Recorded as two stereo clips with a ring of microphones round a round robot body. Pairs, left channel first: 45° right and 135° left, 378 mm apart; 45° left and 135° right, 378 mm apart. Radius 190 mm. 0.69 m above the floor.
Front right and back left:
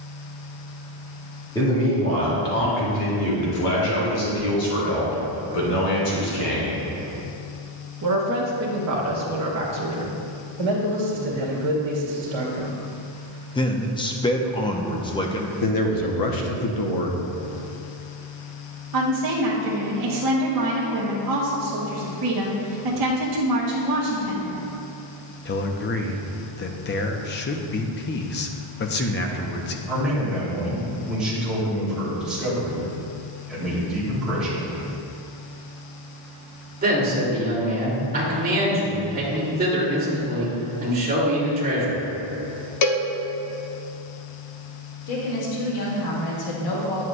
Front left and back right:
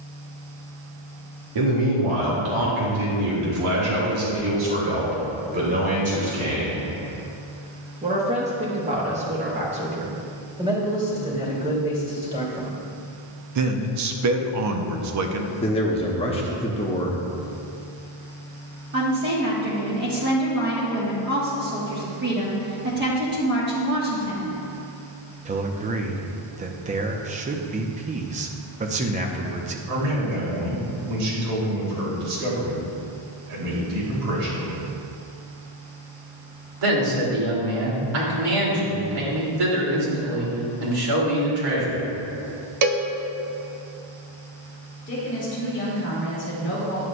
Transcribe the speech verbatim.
In the meanwhile, Tom continued to flash out his appeals for help, but no answers came. What our friends think about us when our backs are turned. The medical assistant had a good basis to start from. Then sped onwards like an Then there was a rush for the door. On the same afternoon, a slender line of women, also soldiers of freedom, attempted to march in Washington. Hill agreed that there should be peace, but soon afterwards, Our man at that point, when she told him of her discovery, had made a deep impression. Then said the young man, I command you, take me thither instantly, and show me the treasure. Dick and his two young comrades had no fault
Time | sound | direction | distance
1.6 | a man speaking | 125° right | 1.8 m
8.0 | a woman speaking | 160° left | 1.0 m
10.6 | a man speaking | 145° left | 2 m
13.6 | a man speaking | 120° right | 0.6 m
15.6 | a man speaking | 25° right | 0.8 m
18.9 | a woman speaking | 165° left | 1.1 m
25.4 | a man speaking | 80° right | 0.6 m
29.9 | a man speaking | 135° right | 2.5 m
36.8 | a man speaking | 160° right | 2 m
42.8 | a cowbell | 90° right | 0.6 m
45.1 | a woman speaking | 15° right | 1.9 m